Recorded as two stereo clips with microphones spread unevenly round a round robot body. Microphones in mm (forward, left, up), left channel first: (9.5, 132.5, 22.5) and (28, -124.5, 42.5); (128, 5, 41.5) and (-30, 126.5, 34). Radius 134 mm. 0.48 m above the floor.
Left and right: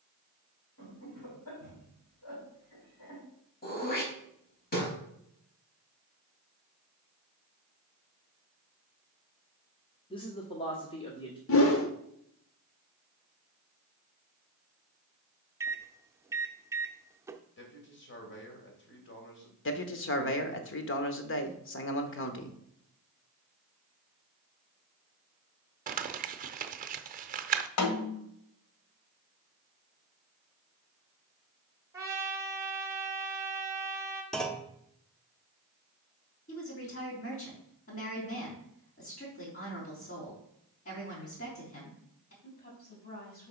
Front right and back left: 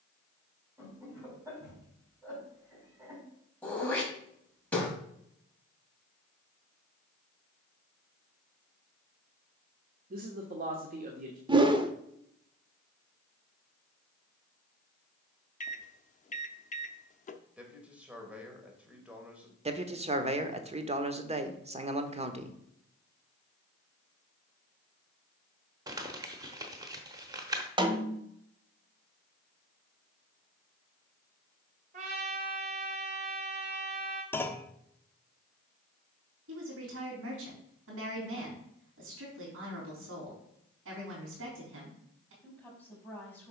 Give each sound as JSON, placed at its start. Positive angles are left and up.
{"t": 0.8, "sound": "laughter", "azimuth_deg": 65, "distance_m": 4.0}
{"t": 3.6, "sound": "throat clearing", "azimuth_deg": 45, "distance_m": 3.5}
{"t": 10.1, "sound": "a man speaking", "azimuth_deg": 155, "distance_m": 1.2}
{"t": 11.5, "sound": "a whoosh", "azimuth_deg": 80, "distance_m": 1.0}
{"t": 15.6, "sound": "a microwave", "azimuth_deg": -5, "distance_m": 0.8}
{"t": 17.6, "sound": "a man speaking", "azimuth_deg": 60, "distance_m": 3.0}
{"t": 19.6, "sound": "a man speaking", "azimuth_deg": 95, "distance_m": 1.2}
{"t": 25.9, "sound": "crumpling", "azimuth_deg": -145, "distance_m": 0.6}
{"t": 27.8, "sound": "a snare drum", "azimuth_deg": 80, "distance_m": 1.4}
{"t": 31.9, "sound": "a trumpet", "azimuth_deg": -165, "distance_m": 1.6}
{"t": 34.3, "sound": "a clunk", "azimuth_deg": 25, "distance_m": 1.1}
{"t": 36.5, "sound": "a woman speaking", "azimuth_deg": 145, "distance_m": 3.5}
{"t": 42.4, "sound": "a woman speaking", "azimuth_deg": 45, "distance_m": 4.5}